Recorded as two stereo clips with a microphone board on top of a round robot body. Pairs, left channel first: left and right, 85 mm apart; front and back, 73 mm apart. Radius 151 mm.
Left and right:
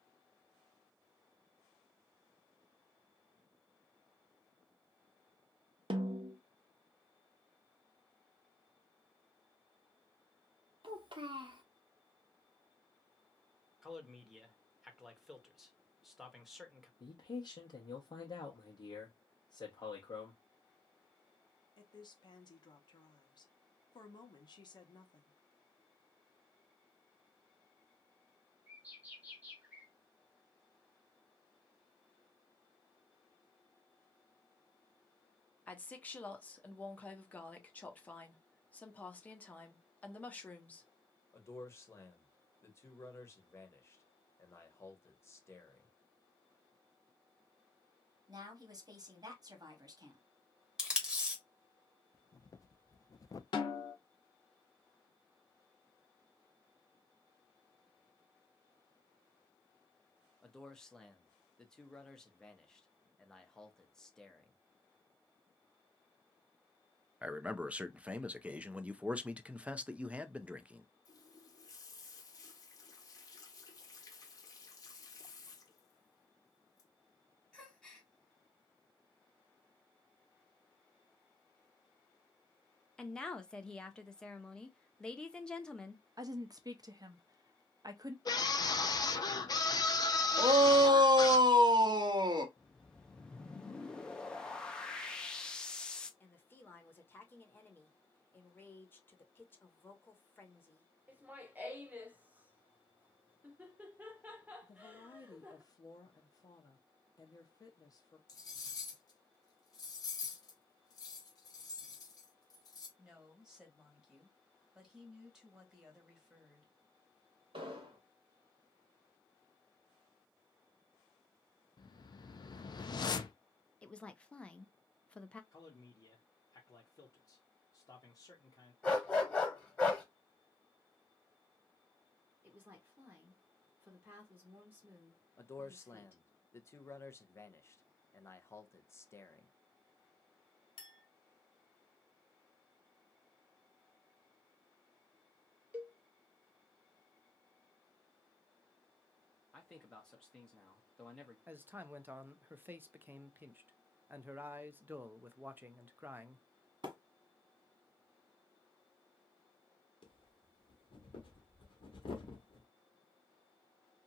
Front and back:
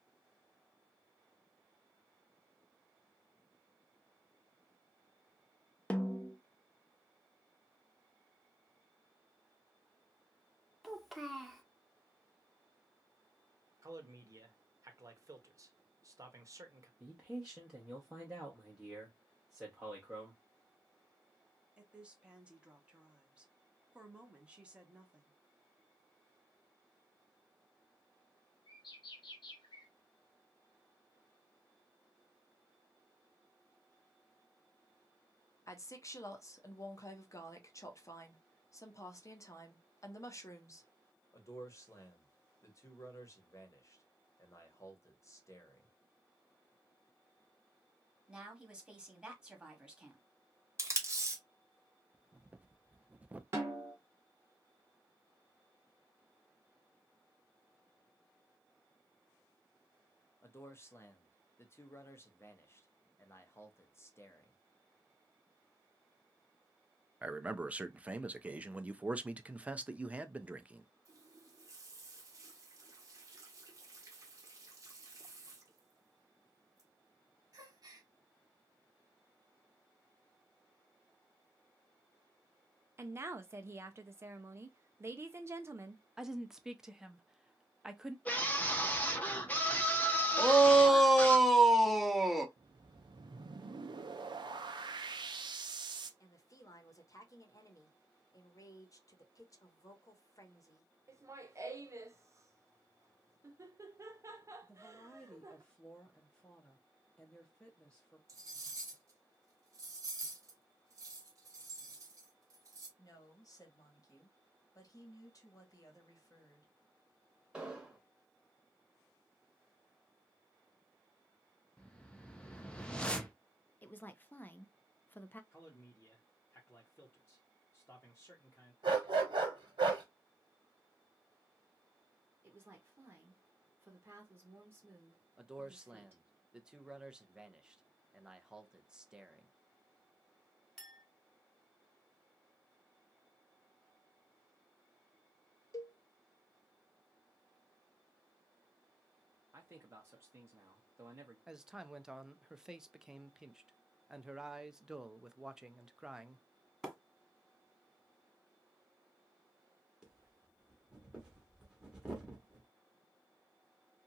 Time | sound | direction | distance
5.9 | a snare drum | 75° right | 0.5 m
10.8 | a child speaking | 90° right | 1.0 m
13.8 | a man speaking | 175° right | 1.2 m
17.0 | a man speaking | 100° left | 1.0 m
21.8 | a woman speaking | 105° left | 1.0 m
28.7 | a bird | 15° right | 0.5 m
35.7 | a woman speaking | 25° left | 0.9 m
41.3 | a man speaking | 40° left | 1.1 m
48.3 | a woman speaking | 105° right | 1.4 m
50.8 | tape being pulled | 165° right | 1.4 m
52.1 | breathing | 115° left | 0.5 m
53.5 | a snare drum | 120° left | 0.6 m
60.4 | a man speaking | 15° left | 1.0 m
67.2 | a man speaking | 140° right | 0.6 m
71.0 | a running tap | 135° left | 1.0 m
77.5 | a gasp | 170° left | 1.8 m
83.0 | a woman speaking | 165° left | 0.7 m
86.2 | a woman speaking | 100° right | 0.8 m
88.2 | a scream | 65° left | 1.1 m
90.4 | a shout | 90° right | 1.0 m
92.6 | a whoosh | 170° left | 0.6 m
96.2 | a woman speaking | 30° left | 1.1 m
101.1 | laughter | 150° right | 1.0 m
104.6 | a woman speaking | 75° left | 0.9 m
108.3 | cutlery clinking | 135° left | 1.1 m
113.0 | a woman speaking | 10° right | 1.7 m
117.5 | an explosion | 100° right | 0.6 m
121.8 | a whoosh | 75° left | 0.6 m
123.8 | a woman speaking | 30° left | 0.6 m
125.5 | a man speaking | 60° left | 1.0 m
128.8 | a dog barking | 165° left | 1.3 m
132.4 | a woman speaking | 140° right | 1.1 m
135.4 | a man speaking | 110° left | 0.7 m
140.8 | a clink | 85° left | 1.5 m
145.7 | a cowbell | 25° right | 0.8 m
149.5 | a man speaking | 165° left | 1.0 m
151.5 | a man speaking | 110° right | 0.6 m
156.8 | a splash | 90° right | 1.6 m
160.0 | breathing | 100° left | 1.1 m